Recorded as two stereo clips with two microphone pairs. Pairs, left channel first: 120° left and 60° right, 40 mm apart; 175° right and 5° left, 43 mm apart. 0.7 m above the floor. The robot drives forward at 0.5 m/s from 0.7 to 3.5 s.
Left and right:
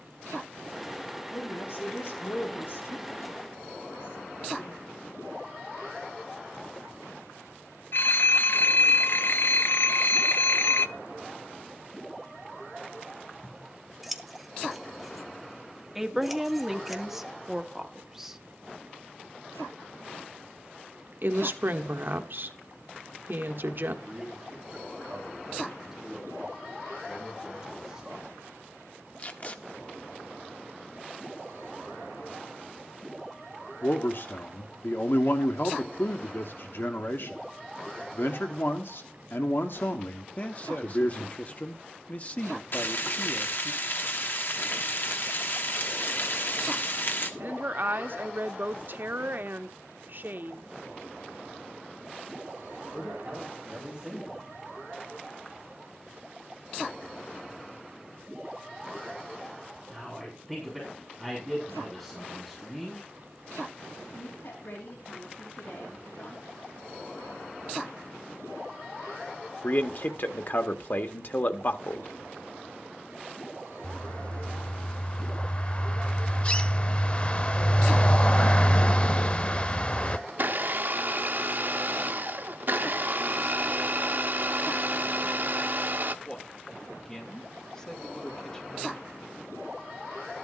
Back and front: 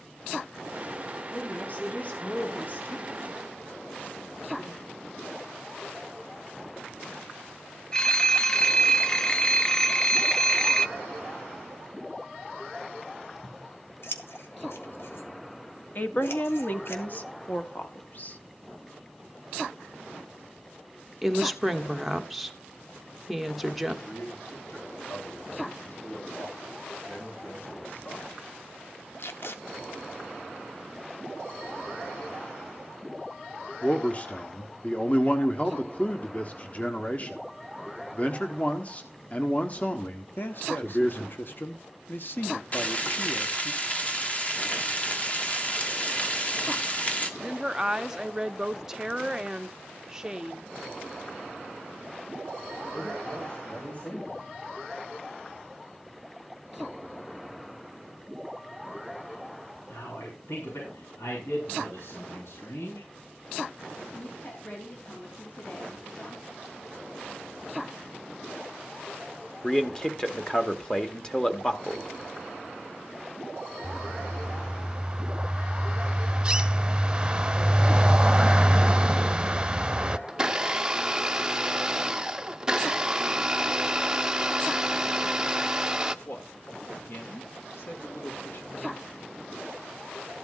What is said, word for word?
Abraham Lincoln's forefathers. In the spring, perhaps, he answered gently. Wolverstone, the only one who held the clue to this degeneration, ventured once, and once only, yes, to yes, visit Tristram, received by Lucia. In her eyes I read both terror and shame. Her account is fairly singular. Now I think of it, I did notice something strange. Is Pet ready to come with me today, Mister John? Brian kicked at the cover plate until it buckled.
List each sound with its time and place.
1.3 s a woman speaking: 135° left, 5 m; by 4.8 s 140° left, 6 m
7.9 s a phone ringing: 120° left, 0.5 m
13.4 s scissors: 150° right, 1.6 m
15.9 s a woman speaking: 140° right, 1.3 m
21.2 s a woman speaking: 80° right, 1.3 m
24.1 s a man speaking: 145° right, 7.5 m
29.2 s tape being pulled: 170° left, 1.1 m
33.8 s a man speaking: 135° left, 1.4 m
40.4 s a man speaking: 165° left, 1.4 m
42.7 s frying: 140° left, 1.5 m
47.4 s a woman speaking: 70° right, 0.8 m
52.9 s a man speaking: 130° right, 4 m
59.9 s a man speaking: 155° right, 6.5 m
64.1 s a woman speaking: 150° left, 3.5 m
69.6 s a man speaking: 120° left, 1.4 m
73.8 s a bird: 70° left, 0.7 m
80.3 s a blender: 65° right, 0.6 m
86.2 s a man speaking: 170° right, 2.5 m